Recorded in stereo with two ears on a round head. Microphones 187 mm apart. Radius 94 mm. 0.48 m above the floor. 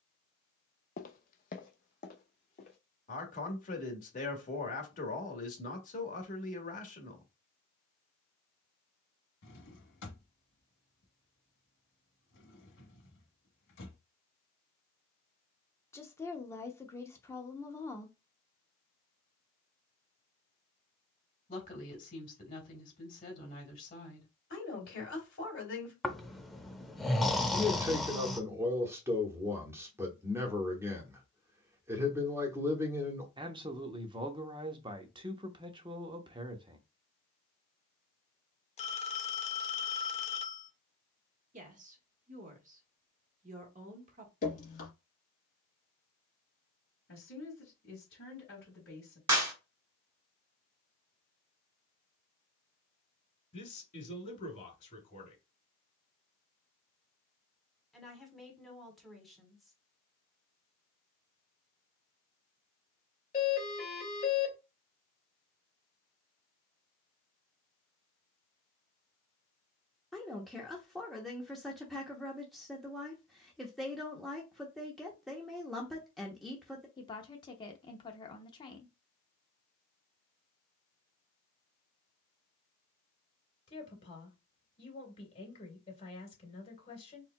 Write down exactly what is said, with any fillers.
Our confidence, therefore, after all, is not so utterly irrational. Just there lies the greatest problem of all. Luckily, it seems that nothing has been said on either side. I don't care a farthing. He had taken up an oil stove once, but never again. It had been like living in an... Absolutely vulgarized by too perpetual a parroting. Yes, yours. Your own property. As soon as it is turned out of the basin. This is a LibriVox recording. And I have made no alterations. I don't care a farthing for such a pack of rubbish, said the wife. If they don't like what they get, they may lump it and eat what they... He bought her ticket and put her on the train. Dear Papa, you won't be angry if I ask another question?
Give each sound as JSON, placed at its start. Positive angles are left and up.
{"t": 1.0, "sound": "footsteps", "side_deg": 40, "distance_m": 0.6}
{"t": 3.1, "sound": "a man speaking", "side_deg": 40, "distance_m": 1.5}
{"t": 9.4, "sound": "a drawer", "side_deg": 65, "distance_m": 1.2}
{"t": 15.9, "sound": "a woman speaking", "side_deg": 15, "distance_m": 0.7}
{"t": 21.5, "sound": "a woman speaking", "side_deg": 40, "distance_m": 3.0}
{"t": 24.5, "sound": "a woman speaking", "side_deg": 60, "distance_m": 2.5}
{"t": 26.0, "sound": "snoring", "side_deg": 0, "distance_m": 0.5}
{"t": 27.5, "sound": "a man speaking", "side_deg": -10, "distance_m": 1.1}
{"t": 33.4, "sound": "a man speaking", "side_deg": -25, "distance_m": 0.7}
{"t": 38.8, "sound": "a phone ringing", "side_deg": 30, "distance_m": 0.6}
{"t": 41.5, "sound": "a woman speaking", "side_deg": -35, "distance_m": 1.4}
{"t": 44.4, "sound": "dripping", "side_deg": 40, "distance_m": 2.0}
{"t": 47.1, "sound": "a woman speaking", "side_deg": 60, "distance_m": 2.5}
{"t": 49.3, "sound": "a clap", "side_deg": -20, "distance_m": 1.7}
{"t": 53.5, "sound": "a man speaking", "side_deg": 35, "distance_m": 2.5}
{"t": 57.9, "sound": "a woman speaking", "side_deg": 0, "distance_m": 1.4}
{"t": 63.3, "sound": "a doorbell", "side_deg": 35, "distance_m": 3.0}
{"t": 70.1, "sound": "a woman speaking", "side_deg": 0, "distance_m": 0.8}
{"t": 77.0, "sound": "a woman speaking", "side_deg": 20, "distance_m": 0.7}
{"t": 83.7, "sound": "a woman speaking", "side_deg": 35, "distance_m": 3.0}